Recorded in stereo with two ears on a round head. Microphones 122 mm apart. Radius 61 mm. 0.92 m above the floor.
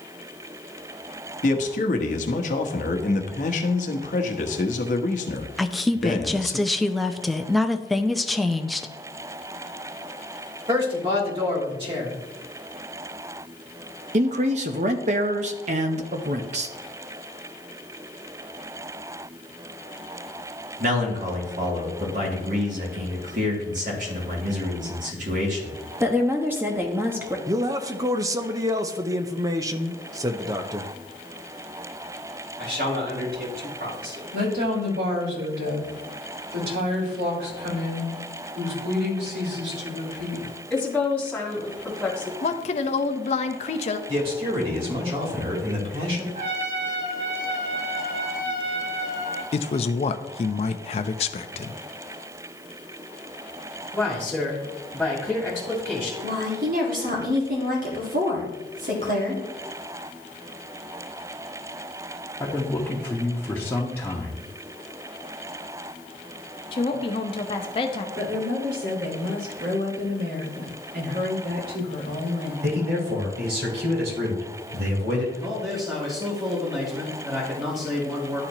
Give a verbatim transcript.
The obscurity is much oftener in the passions and prejudices of the reasoner. I keep it just as she left it. Not a thing has changed. First, he barred the door with a chair. Increase of rent bearers and of rents. Melancholy followed, but by degrees I gained a clear conception of my miseries and situation. But their mother said they must... You'll have to go to somebody else for the information, said the doctor. I shall not undertake to prophesy. Let down the bars, O dead. The tired flocks come in, whose bleating ceases to repeat. Isabel was silent with perplexity. What can an old blind creature... The obscurity is much oftener in the passion... It was what he might have expected. Why, sir, by a clear explication. Why, he never saw anything like it before, said Clara. I've been looking for you for some time. She won't be home till past bedtime. But their mother said they must grow up in America and hurry back to her own land. Taking therefore a circuitous route, they avoided. All this I was so full of amazement that I could not say one word.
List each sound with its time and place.
1.4 s a man speaking: 60° left (ahead or behind), 1.0 m
5.6 s a woman speaking: centre (ahead or behind), 0.5 m
10.7 s a man speaking: 40° right (ahead or behind), 2.5 m
14.1 s a man speaking: 55° right (ahead or behind), 0.8 m
20.8 s a man speaking: 60° right (ahead or behind), 2.5 m
26.0 s a woman speaking: 15° right (ahead or behind), 1.2 m
27.5 s a man speaking: 25° right (ahead or behind), 0.5 m
32.6 s a man speaking: 80° right, 3.5 m
34.3 s a woman speaking: 80° right, 4 m
40.7 s a woman speaking: 10° left (ahead or behind), 1.8 m
42.4 s a woman speaking: 50° left (ahead or behind), 0.7 m
44.1 s a man speaking: 40° right (ahead or behind), 3 m
46.3 s a trumpet: 55° right (ahead or behind), 3.5 m
49.5 s a man speaking: 45° left (ahead or behind), 0.5 m
53.9 s a man speaking: 5° right (ahead or behind), 2.5 m
56.2 s a woman speaking: 70° right (ahead or behind), 2.0 m
62.4 s a man speaking: 10° left (ahead or behind), 1.2 m
66.7 s a woman speaking: 40° left (ahead or behind), 1.0 m
68.2 s a woman speaking: 75° right (ahead or behind), 3.5 m
72.6 s a man speaking: 85° right, 3 m
75.3 s a man speaking: 25° right (ahead or behind), 1.7 m